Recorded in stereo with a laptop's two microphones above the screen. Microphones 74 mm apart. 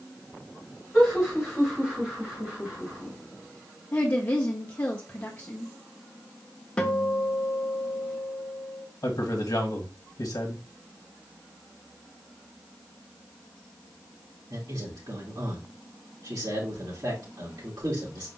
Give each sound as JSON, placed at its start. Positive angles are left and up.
{"t": 0.9, "sound": "laughter", "side_deg": 0, "distance_m": 3.0}
{"t": 3.9, "sound": "a woman speaking", "side_deg": 25, "distance_m": 0.7}
{"t": 6.8, "sound": "a guitar", "side_deg": 15, "distance_m": 0.9}
{"t": 9.0, "sound": "a man speaking", "side_deg": 55, "distance_m": 1.1}
{"t": 14.5, "sound": "a man speaking", "side_deg": -70, "distance_m": 2.0}